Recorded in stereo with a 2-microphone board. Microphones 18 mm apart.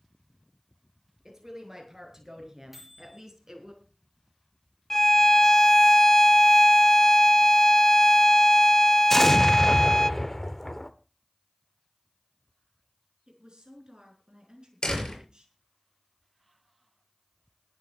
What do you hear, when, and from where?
1.2 s a woman speaking: 25° right (ahead or behind), 6.5 m; by 3.7 s 30° right (ahead or behind), 4 m
2.7 s a microwave: 10° right (ahead or behind), 5 m
4.9 s a violin: 25° left (ahead or behind), 0.5 m
9.1 s an explosion: 20° left (ahead or behind), 0.9 m
13.3 s a woman speaking: 50° right (ahead or behind), 5 m
14.8 s a door slam: 50° left (ahead or behind), 6.5 m